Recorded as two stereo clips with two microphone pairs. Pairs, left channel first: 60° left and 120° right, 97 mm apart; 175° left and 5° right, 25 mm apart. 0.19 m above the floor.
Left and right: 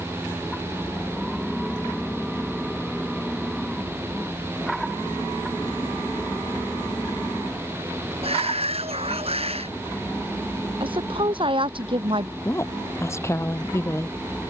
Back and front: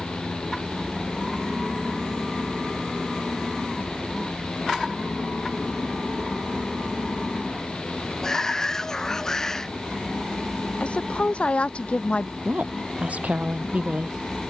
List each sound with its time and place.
8.2 s a shout: 115° right
10.8 s a woman speaking: 150° right
12.4 s a woman speaking: straight ahead